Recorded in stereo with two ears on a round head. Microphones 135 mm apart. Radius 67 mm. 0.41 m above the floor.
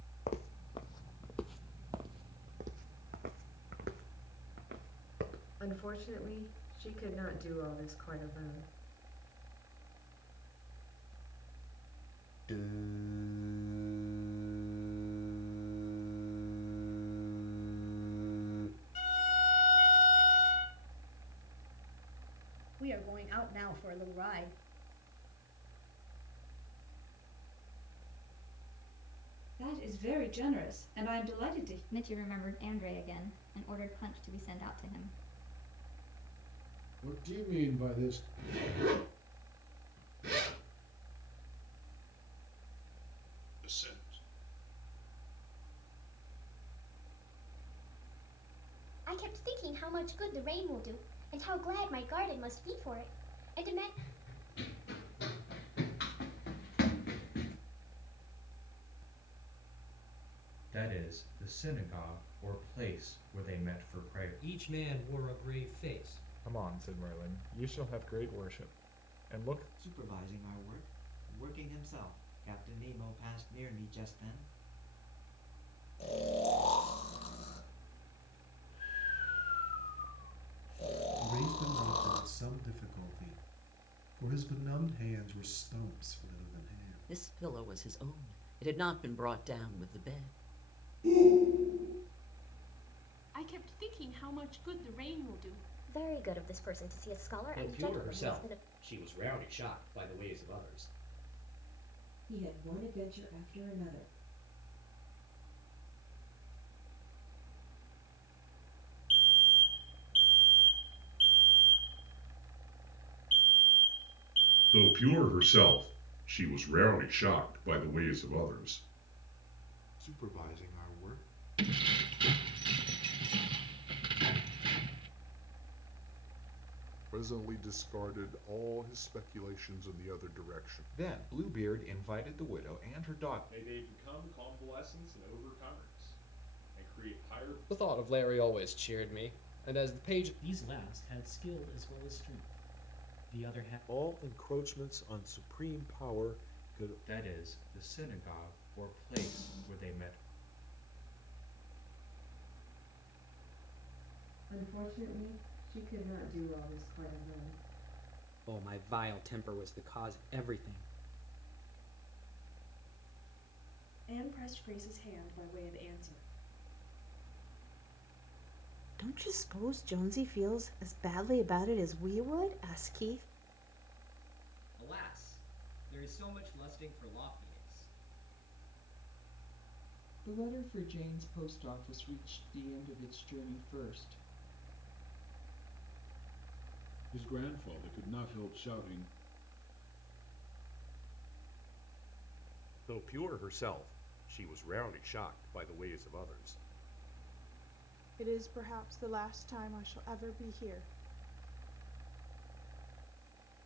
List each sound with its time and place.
0.3 s footsteps: 45° left (ahead or behind), 1.2 m; by 5.5 s 85° right, 2.5 m
5.6 s a woman speaking: 15° left (ahead or behind), 4.5 m
12.5 s singing: 25° left (ahead or behind), 2.0 m
18.9 s a violin: 45° left (ahead or behind), 2.0 m
22.8 s a woman speaking: 60° right (ahead or behind), 2.5 m
29.6 s a woman speaking: 55° right (ahead or behind), 7.5 m
31.9 s a woman speaking: 40° left (ahead or behind), 3.5 m
37.0 s a man speaking: 40° right (ahead or behind), 7 m
38.4 s a zipper: 65° right (ahead or behind), 6 m
43.6 s a man speaking: 50° right (ahead or behind), 6 m
49.1 s a woman speaking: 20° right (ahead or behind), 2.5 m
54.0 s running footsteps: 85° left, 5 m; by 57.6 s 65° left (ahead or behind), 2 m
60.7 s a man speaking: 15° right (ahead or behind), 6.5 m
64.4 s a man speaking: 65° left (ahead or behind), 4 m
66.5 s a man speaking: 5° left (ahead or behind), 1.2 m
69.8 s a man speaking: 35° right (ahead or behind), 4 m
76.0 s snoring: 45° left (ahead or behind), 2.5 m
81.2 s a man speaking: 65° right (ahead or behind), 3 m
87.1 s a woman speaking: 5° right (ahead or behind), 1.0 m
91.0 s a shout: 50° right (ahead or behind), 7.5 m
93.3 s a woman speaking: centre (ahead or behind), 3.5 m
95.9 s a woman speaking: 15° left (ahead or behind), 1.6 m
97.5 s a man speaking: 40° right (ahead or behind), 7 m
102.3 s a woman speaking: 60° right (ahead or behind), 10 m
109.1 s a fire alarm: 5° left (ahead or behind), 3.5 m
114.7 s a man speaking: 65° right (ahead or behind), 4.5 m
120.0 s a man speaking: 40° left (ahead or behind), 4 m
121.6 s keys jangling: 35° right (ahead or behind), 0.6 m
127.1 s a man speaking: 20° right (ahead or behind), 1.1 m
130.9 s a man speaking: centre (ahead or behind), 1.3 m
133.5 s a man speaking: 30° right (ahead or behind), 7 m
137.7 s a man speaking: 45° left (ahead or behind), 1.2 m
140.4 s a man speaking: 55° left (ahead or behind), 3 m
143.9 s a man speaking: 20° left (ahead or behind), 0.8 m
147.1 s a man speaking: 55° left (ahead or behind), 3.5 m
149.2 s a snare drum: 30° left (ahead or behind), 1.2 m
154.5 s a woman speaking: 65° right (ahead or behind), 4.5 m
158.5 s a man speaking: 25° right (ahead or behind), 0.8 m
164.1 s a woman speaking: 55° left (ahead or behind), 3.5 m
169.0 s a woman speaking: 20° right (ahead or behind), 1.0 m
174.8 s a man speaking: 70° left (ahead or behind), 4.5 m
180.2 s a woman speaking: 40° left (ahead or behind), 3 m
187.1 s a man speaking: 35° left (ahead or behind), 3.5 m
192.9 s a man speaking: 20° left (ahead or behind), 0.8 m
198.2 s a woman speaking: 20° right (ahead or behind), 0.8 m